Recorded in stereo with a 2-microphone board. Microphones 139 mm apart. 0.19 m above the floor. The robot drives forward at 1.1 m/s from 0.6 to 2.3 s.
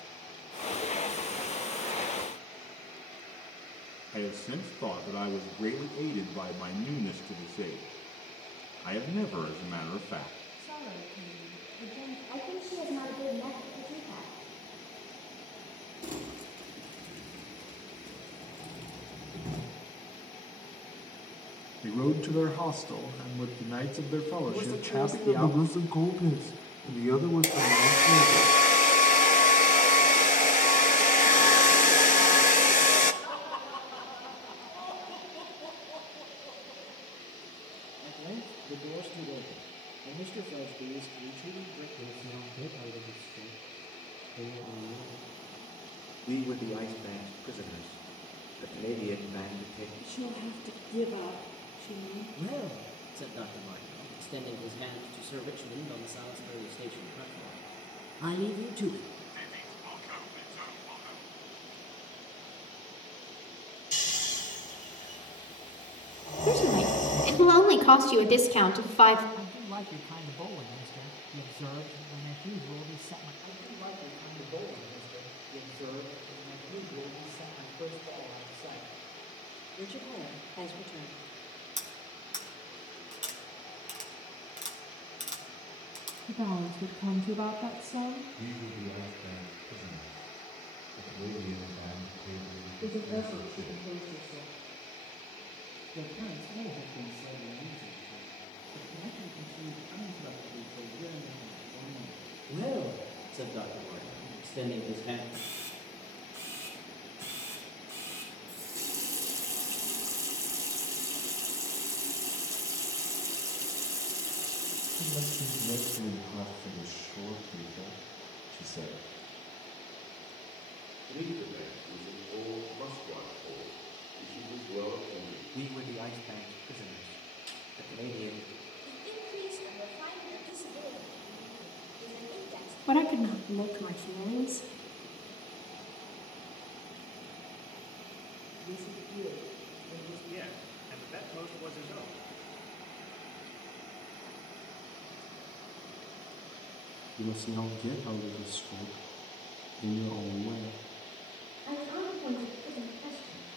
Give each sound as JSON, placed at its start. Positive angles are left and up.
{"t": 4.1, "sound": "a man speaking", "side_deg": 20, "distance_m": 1.4}
{"t": 10.6, "sound": "a woman speaking", "side_deg": -45, "distance_m": 6.5}
{"t": 12.3, "sound": "a woman speaking", "side_deg": -25, "distance_m": 5.0}
{"t": 16.0, "sound": "crumpling", "side_deg": -65, "distance_m": 3.0}
{"t": 21.8, "sound": "a man speaking", "side_deg": 10, "distance_m": 1.0}
{"t": 24.5, "sound": "a man speaking", "side_deg": 20, "distance_m": 1.2}
{"t": 27.4, "sound": "a hair dryer", "side_deg": 75, "distance_m": 0.8}
{"t": 33.2, "sound": "laughter", "side_deg": 10, "distance_m": 3.5}
{"t": 38.0, "sound": "a man speaking", "side_deg": -65, "distance_m": 3.0}
{"t": 42.0, "sound": "a man speaking", "side_deg": -30, "distance_m": 1.8}
{"t": 46.3, "sound": "a man speaking", "side_deg": 30, "distance_m": 3.0}
{"t": 50.0, "sound": "a woman speaking", "side_deg": 50, "distance_m": 2.5}
{"t": 52.4, "sound": "a man speaking", "side_deg": -35, "distance_m": 2.0}
{"t": 59.3, "sound": "whispering", "side_deg": -35, "distance_m": 1.4}
{"t": 63.9, "sound": "snoring", "side_deg": 70, "distance_m": 2.5}
{"t": 66.5, "sound": "a woman speaking", "side_deg": 55, "distance_m": 1.8}
{"t": 69.3, "sound": "a man speaking", "side_deg": -30, "distance_m": 1.1}
{"t": 73.4, "sound": "a man speaking", "side_deg": -75, "distance_m": 6.0}
{"t": 79.8, "sound": "a woman speaking", "side_deg": 0, "distance_m": 4.5}
{"t": 81.8, "sound": "cutlery clinking", "side_deg": -60, "distance_m": 1.5}
{"t": 86.3, "sound": "a woman speaking", "side_deg": -50, "distance_m": 1.6}
{"t": 88.4, "sound": "a man speaking", "side_deg": -80, "distance_m": 8.5}
{"t": 92.8, "sound": "a woman speaking", "side_deg": -30, "distance_m": 5.5}
{"t": 95.9, "sound": "a man speaking", "side_deg": -55, "distance_m": 4.5}
{"t": 102.5, "sound": "a man speaking", "side_deg": -60, "distance_m": 4.0}
{"t": 105.3, "sound": "a camera shutter", "side_deg": -20, "distance_m": 7.0}
{"t": 108.5, "sound": "a running tap", "side_deg": -25, "distance_m": 0.7}
{"t": 115.0, "sound": "a man speaking", "side_deg": -25, "distance_m": 6.5}
{"t": 121.1, "sound": "a man speaking", "side_deg": -75, "distance_m": 5.5}
{"t": 125.5, "sound": "a man speaking", "side_deg": -35, "distance_m": 4.5}
{"t": 127.5, "sound": "a snare drum", "side_deg": -75, "distance_m": 7.0}
{"t": 128.8, "sound": "a woman speaking", "side_deg": -80, "distance_m": 6.0}
{"t": 132.9, "sound": "a woman speaking", "side_deg": 45, "distance_m": 1.3}
{"t": 138.6, "sound": "a woman speaking", "side_deg": -45, "distance_m": 5.5}
{"t": 140.3, "sound": "a man speaking", "side_deg": 0, "distance_m": 3.5}
{"t": 147.2, "sound": "a man speaking", "side_deg": 40, "distance_m": 1.5}
{"t": 151.7, "sound": "a woman speaking", "side_deg": -70, "distance_m": 5.0}